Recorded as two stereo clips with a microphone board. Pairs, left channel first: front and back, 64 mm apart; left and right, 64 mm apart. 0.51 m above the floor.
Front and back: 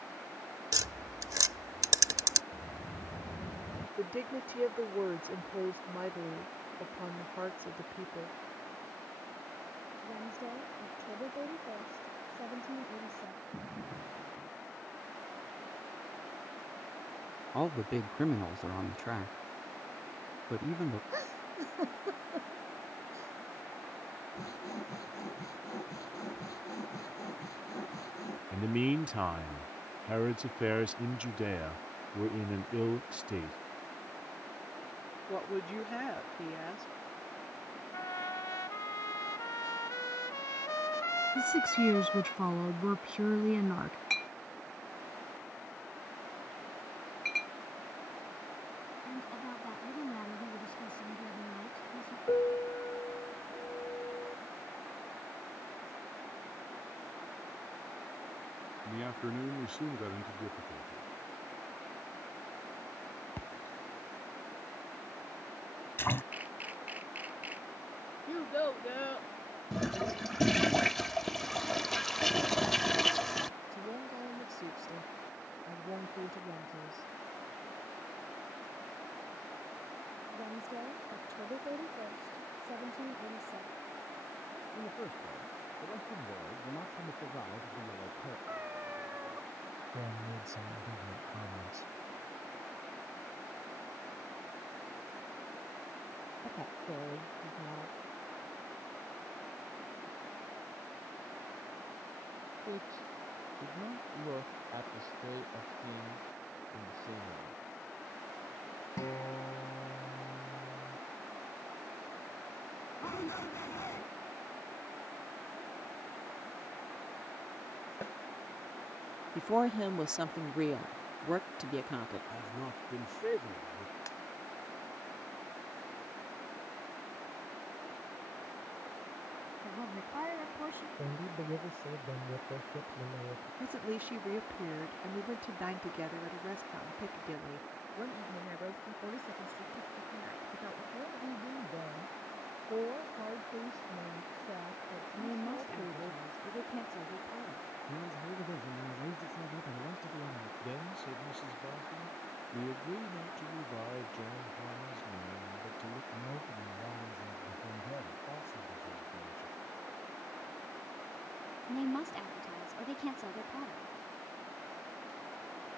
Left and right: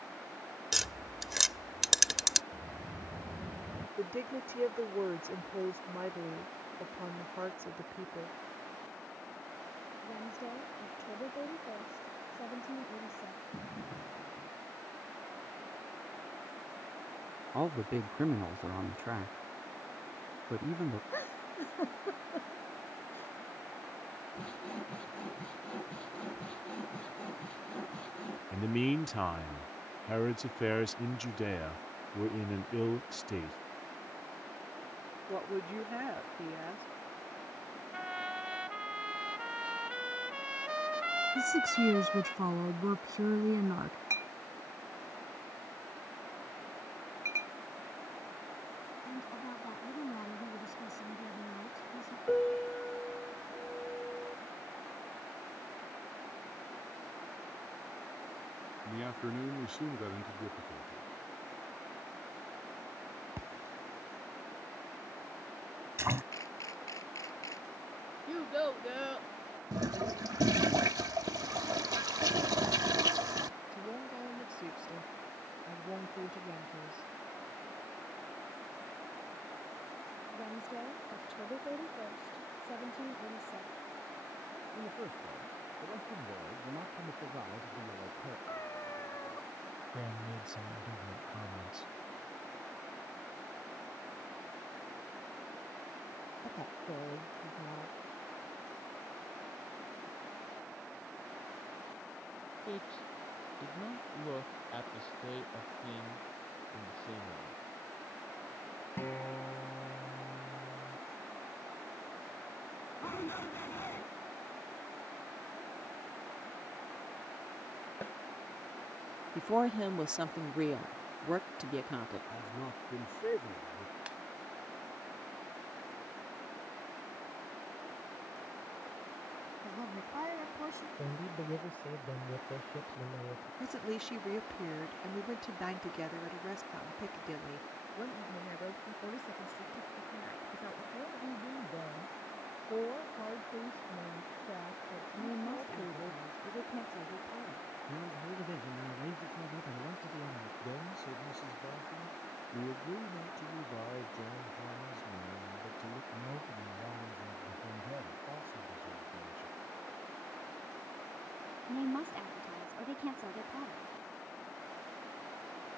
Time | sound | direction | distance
0.7 | tapping | 175° right | ?
2.5 | a sliding door | 25° right | ?
4.0 | a woman speaking | 130° right | ?
10.0 | a woman speaking | 135° left | ?
13.5 | a drawer | 105° left | ?
17.5 | a man speaking | 80° right | ?
21.1 | a giggle | 145° left | ?
24.4 | sawing | 20° left | ?
28.5 | a man speaking | 170° left | ?
35.3 | a woman speaking | 75° right | ?
37.9 | a trumpet | 20° right | ?
41.4 | a woman speaking | 105° right | ?
44.1 | a clink | 85° right | ?
49.0 | a woman speaking | 70° left | ?
52.3 | a piano | 15° left | ?
58.9 | a man speaking | 140° right | ?
63.4 | a splash | 45° right | ?
66.3 | a camera shutter | 120° left | ?
68.3 | a child speaking | 20° right | ?
69.7 | a toilet flushing | 85° right | ?
73.7 | a woman speaking | 165° right | ?
80.3 | a woman speaking | 170° right | ?
84.8 | a man speaking | 50° right | ?
88.5 | a cat meowing | 125° left | ?
89.9 | a man speaking | 165° right | ?
96.4 | a woman speaking | 70° left | ?
102.7 | a man speaking | 165° left | ?
109.0 | a guitar | 35° left | ?
113.0 | a shout | 40° left | ?
118.0 | a snare drum | 40° left | ?
119.3 | a woman speaking | 130° right | ?
122.3 | a man speaking | 90° left | ?
124.1 | a ringtone | 20° right | ?
129.6 | a woman speaking | 125° right | ?
131.0 | a man speaking | 145° left | ?
133.6 | a woman speaking | 165° right | ?
138.0 | a woman speaking | 135° left | ?
140.9 | a woman speaking | 155° left | ?
145.1 | a woman speaking | 70° left | ?
147.9 | a man speaking | 20° right | ?
150.6 | a man speaking | 85° left | ?
156.1 | a man speaking | 40° right | ?
161.7 | a woman speaking | 90° right | ?